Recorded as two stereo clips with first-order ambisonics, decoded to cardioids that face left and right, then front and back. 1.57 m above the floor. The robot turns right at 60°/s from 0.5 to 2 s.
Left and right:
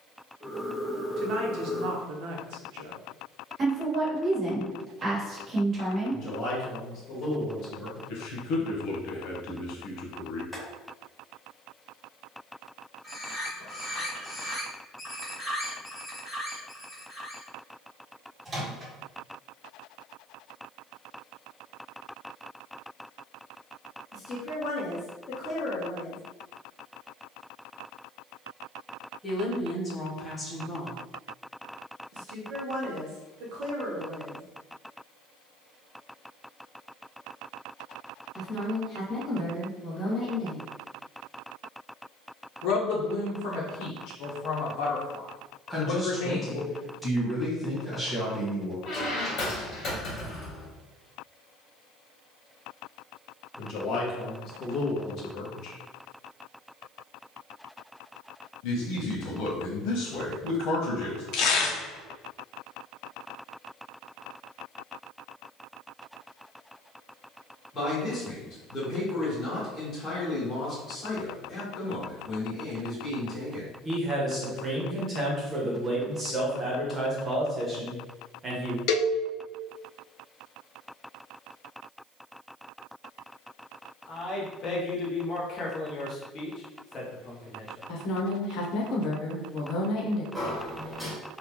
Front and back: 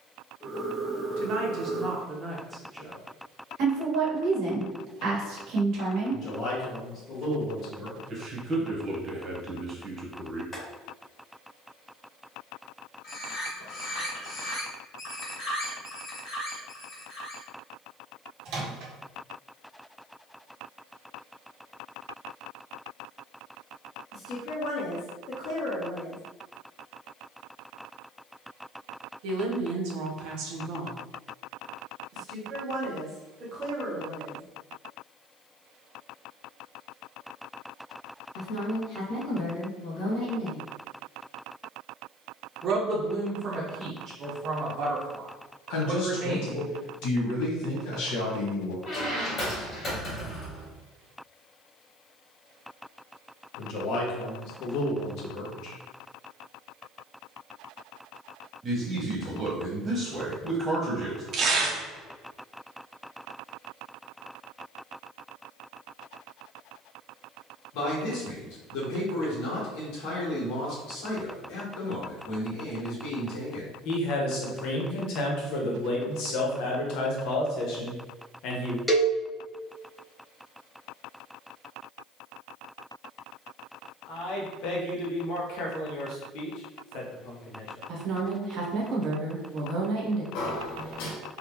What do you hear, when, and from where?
1.2 s a woman speaking: 150° right, 0.8 m; by 3.0 s 100° right, 0.8 m
3.6 s a woman speaking: 150° right, 1.2 m
6.1 s a man speaking: 50° left, 1.6 m
8.1 s a man speaking: 115° left, 0.9 m
10.5 s boiling: 15° right, 0.9 m
13.0 s a bird: 5° right, 1.9 m
18.4 s a microwave: 165° right, 1.2 m
24.1 s a woman speaking: 30° left, 1.2 m
29.2 s a woman speaking: 165° left, 0.8 m
32.1 s a woman speaking: 115° right, 1.1 m
38.4 s a woman speaking: 5° left, 1.9 m
42.6 s a woman speaking: 120° left, 0.7 m
45.7 s a man speaking: 5° right, 1.3 m
48.8 s a squeak: 50° left, 2.0 m
53.6 s a man speaking: 40° left, 0.8 m
58.6 s a man speaking: 110° left, 0.9 m
61.3 s tearing paper: 125° left, 0.6 m
67.7 s a man speaking: 25° left, 1.7 m
73.8 s a man speaking: 20° right, 0.9 m
78.9 s a cowbell: 85° left, 0.7 m
84.1 s a man speaking: 30° left, 0.9 m
87.9 s a woman speaking: 135° left, 0.8 m
90.3 s a sliding door: 10° right, 1.0 m